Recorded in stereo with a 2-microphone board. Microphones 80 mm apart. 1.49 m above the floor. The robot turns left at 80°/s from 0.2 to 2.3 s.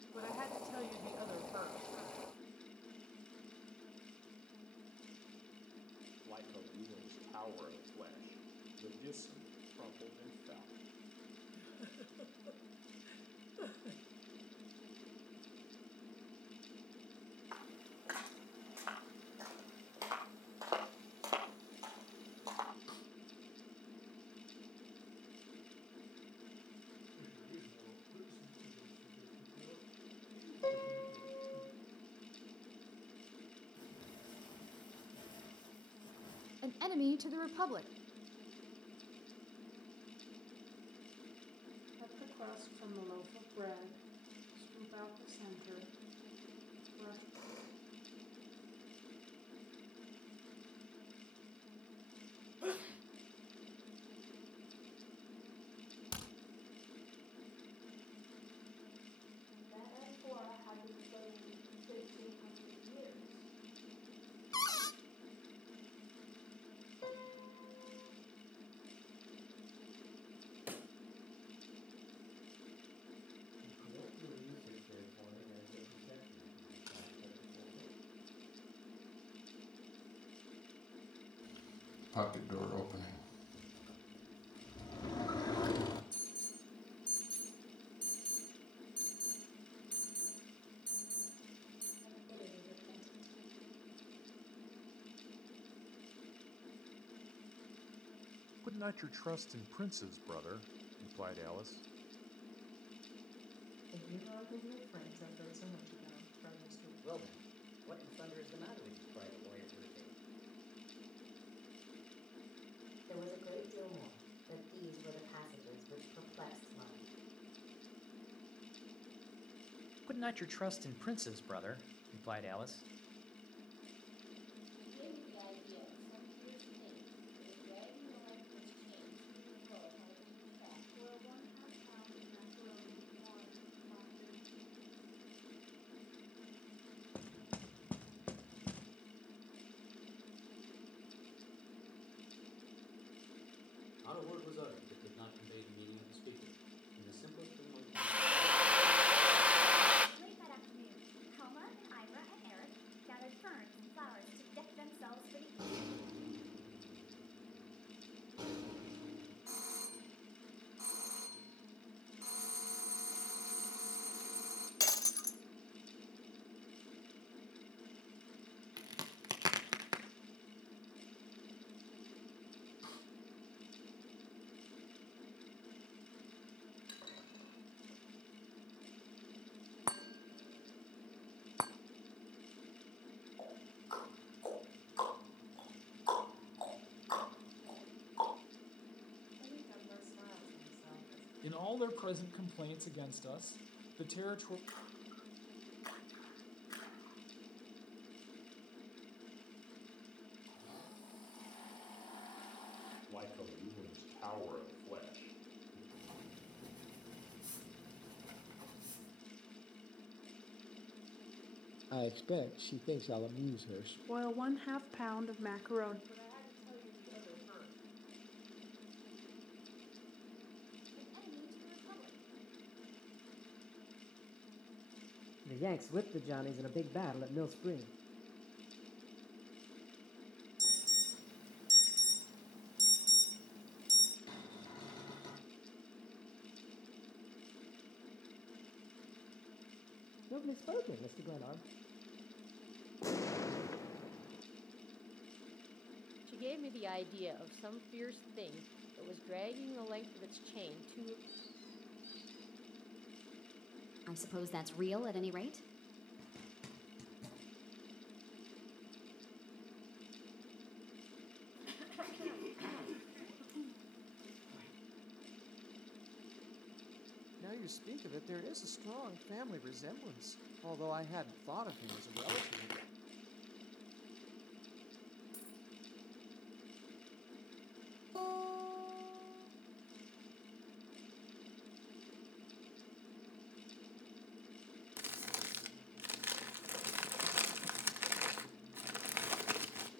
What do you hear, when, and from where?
0.1 s a woman speaking: 40° left, 2.5 m; by 1.9 s 95° right, 2.5 m
6.3 s a man speaking: 35° right (ahead or behind), 1.9 m
11.5 s a giggle: 30° left (ahead or behind), 1.3 m
17.5 s footsteps: 20° right (ahead or behind), 5.5 m; by 22.7 s 50° right (ahead or behind), 2.5 m
22.9 s a snare drum: 60° left (ahead or behind), 0.9 m
27.1 s a man speaking: 65° left (ahead or behind), 7 m
30.6 s a piano: 50° left (ahead or behind), 1.7 m
33.8 s crumpling: 65° left (ahead or behind), 5.5 m
36.6 s a woman speaking: 50° right (ahead or behind), 0.8 m
42.0 s a woman speaking: 65° right (ahead or behind), 3 m
47.3 s a gunshot: 40° left (ahead or behind), 8 m
52.6 s a sneeze: 20° right (ahead or behind), 1.1 m
56.1 s hammering: 80° left, 3.5 m
59.7 s a woman speaking: 50° left (ahead or behind), 6 m
64.5 s a cupboard door: 50° left (ahead or behind), 0.6 m
67.0 s a piano: 60° left (ahead or behind), 1.6 m
70.7 s a pop: 20° right (ahead or behind), 0.7 m
73.6 s a man speaking: 65° left (ahead or behind), 9 m
76.9 s tearing paper: 45° right (ahead or behind), 4.5 m
81.4 s a sliding door: 60° left (ahead or behind), 1.6 m
86.1 s an alarm: 65° right (ahead or behind), 3 m
92.0 s a woman speaking: 35° left (ahead or behind), 6.5 m
98.6 s a man speaking: 40° right (ahead or behind), 0.5 m
103.9 s a woman speaking: 50° left (ahead or behind), 3.5 m
107.0 s a man speaking: 10° left (ahead or behind), 4.5 m
113.1 s a woman speaking: 55° left (ahead or behind), 8 m
120.1 s a man speaking: 10° left (ahead or behind), 0.9 m
124.8 s a woman speaking: 80° left, 4.5 m
130.9 s a woman speaking: 50° left (ahead or behind), 6.5 m
137.2 s knocking: 20° left (ahead or behind), 0.9 m
144.0 s a man speaking: 75° left (ahead or behind), 4 m
147.9 s a drill: 20° right (ahead or behind), 0.9 m
150.2 s a woman speaking: 25° left (ahead or behind), 3 m
155.6 s a rattle: 55° right (ahead or behind), 3.5 m
159.5 s a doorbell: 35° right (ahead or behind), 1.7 m
164.8 s breaking glass: 45° left (ahead or behind), 0.8 m
168.8 s a crack: 55° right (ahead or behind), 1.2 m
172.8 s a snare drum: 65° left (ahead or behind), 10 m
176.9 s dishes clattering: 80° left, 4 m
179.9 s a chime: 50° right (ahead or behind), 0.6 m
183.4 s ticking: 85° left, 9 m
189.4 s a woman speaking: 35° left (ahead or behind), 6 m
191.4 s a man speaking: 80° left, 1.1 m
194.7 s a splash: 55° left (ahead or behind), 8 m
200.5 s a blender: 90° left, 4.5 m
203.1 s a man speaking: 35° left (ahead or behind), 3.5 m
205.9 s writing: 60° right (ahead or behind), 4.5 m
211.9 s a man speaking: 80° left, 0.8 m
214.1 s a woman speaking: 5° right (ahead or behind), 1.0 m
216.1 s a woman speaking: 35° left (ahead or behind), 5.5 m
221.0 s a woman speaking: 60° right (ahead or behind), 2.5 m
225.4 s a man speaking: 30° left (ahead or behind), 0.8 m
230.6 s an alarm: 55° right (ahead or behind), 3 m
234.3 s a cupboard door: 75° left (ahead or behind), 8.5 m
240.3 s a man speaking: 80° left, 0.8 m
243.0 s an explosion: 45° left (ahead or behind), 0.6 m
246.3 s a woman speaking: 15° right (ahead or behind), 0.5 m
251.3 s a squeak: 25° left (ahead or behind), 5 m
254.1 s a woman speaking: 5° left (ahead or behind), 1.3 m
256.2 s a zipper: 10° right (ahead or behind), 5 m
261.6 s throat clearing: 20° right (ahead or behind), 2 m
267.4 s a man speaking: 45° right (ahead or behind), 0.7 m
271.7 s a crack: 80° left, 6 m
275.3 s a dropped coin: 50° left (ahead or behind), 2.0 m
278.1 s a guitar: 80° right, 4 m
285.0 s crumpling: 25° right (ahead or behind), 0.9 m